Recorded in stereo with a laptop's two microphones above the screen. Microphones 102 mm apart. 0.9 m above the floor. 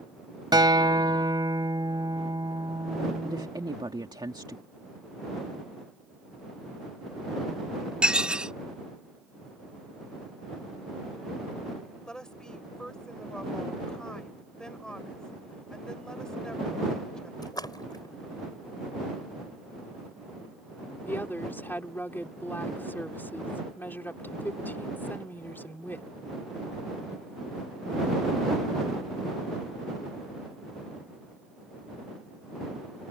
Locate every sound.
0.5 s a guitar: 45° right (ahead or behind)
3.2 s a woman speaking: 45° right (ahead or behind)
8.0 s dishes clattering: 10° right (ahead or behind)
12.1 s a woman speaking: 5° left (ahead or behind)
17.4 s a splash: 40° left (ahead or behind)
21.1 s a woman speaking: 20° left (ahead or behind)